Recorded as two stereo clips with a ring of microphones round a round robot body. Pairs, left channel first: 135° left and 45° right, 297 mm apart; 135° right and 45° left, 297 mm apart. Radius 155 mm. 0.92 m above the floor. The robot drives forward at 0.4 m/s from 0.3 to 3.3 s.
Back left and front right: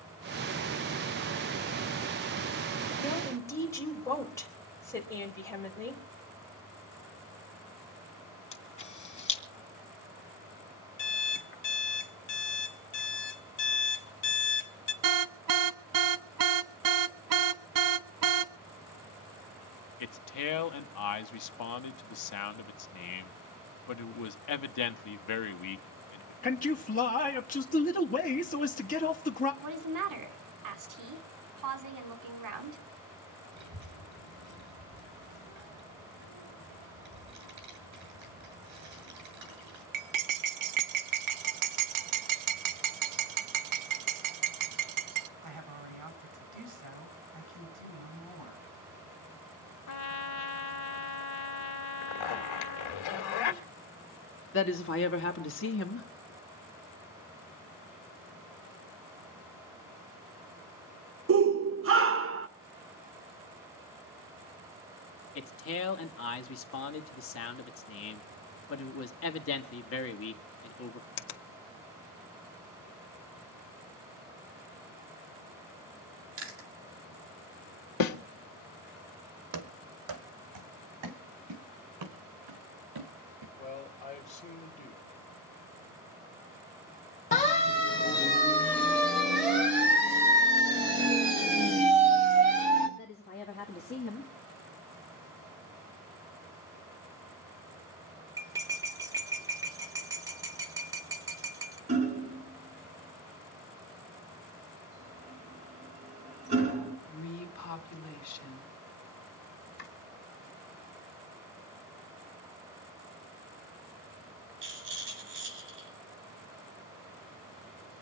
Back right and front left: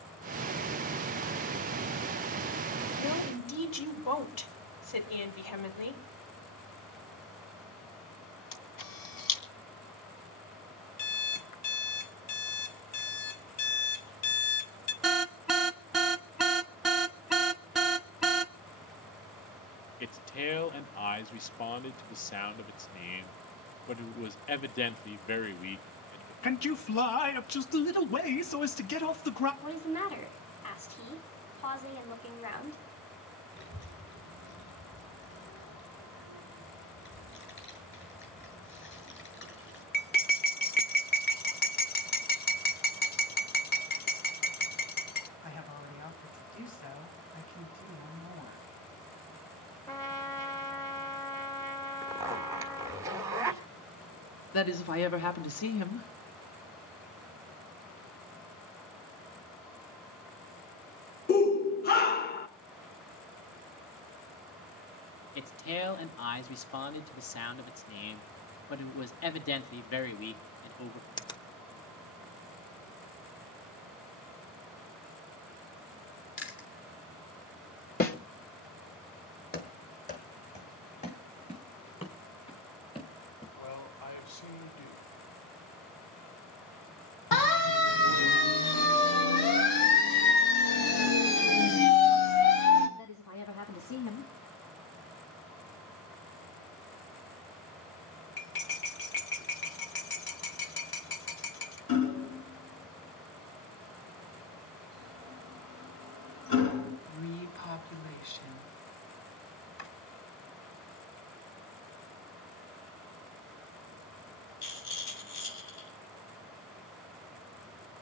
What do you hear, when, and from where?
3.0 s a woman speaking: 145° right, 4 m
8.5 s a camera shutter: 155° right, 2.5 m
11.0 s an alarm clock: 170° right, 1.3 m
15.0 s an alarm: 45° right, 1.1 m
20.0 s a man speaking: 160° left, 1.0 m
26.4 s a man speaking: 160° right, 1.5 m
29.6 s a woman speaking: 65° right, 3.5 m
33.5 s a child speaking: 80° right, 8.5 m
39.9 s cutlery clinking: 75° right, 0.9 m
45.4 s a woman speaking: 70° right, 5.5 m
49.9 s a trumpet: 145° left, 1.9 m
52.0 s a zipper: 125° left, 1.8 m
54.5 s a woman speaking: 175° right, 1.6 m
61.3 s a shout: 80° right, 1.2 m
65.3 s a man speaking: straight behind, 1.5 m
71.2 s a finger snap: 150° left, 1.2 m
76.4 s chewing: 90° right, 3 m
78.0 s a snare drum: 165° left, 1.9 m
79.5 s running footsteps: 75° right, 1.7 m; by 83.5 s 60° right, 4 m
83.6 s a man speaking: 160° right, 3 m
87.3 s a siren: 160° right, 3.5 m; by 92.9 s 110° right, 5.5 m
93.0 s a woman speaking: 165° right, 2 m
98.4 s cutlery clinking: 125° right, 2 m
101.9 s hammering: 115° right, 3.5 m
107.1 s a woman speaking: 175° left, 3.5 m
109.8 s chopping: 170° right, 5 m
114.6 s a rattle: 100° right, 9 m